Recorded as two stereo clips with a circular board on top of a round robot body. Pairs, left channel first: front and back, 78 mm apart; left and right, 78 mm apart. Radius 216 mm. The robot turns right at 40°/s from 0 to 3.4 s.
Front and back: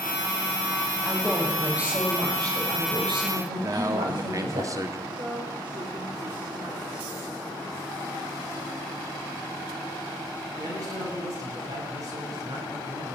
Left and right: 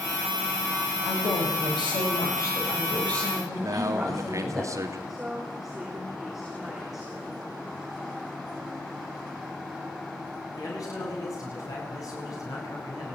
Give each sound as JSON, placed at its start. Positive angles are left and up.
{"t": 1.1, "sound": "a man speaking", "azimuth_deg": 80, "distance_m": 8.0}
{"t": 3.6, "sound": "a man speaking", "azimuth_deg": -135, "distance_m": 2.5}
{"t": 5.1, "sound": "a woman speaking", "azimuth_deg": -175, "distance_m": 4.5}
{"t": 10.6, "sound": "a man speaking", "azimuth_deg": 135, "distance_m": 8.0}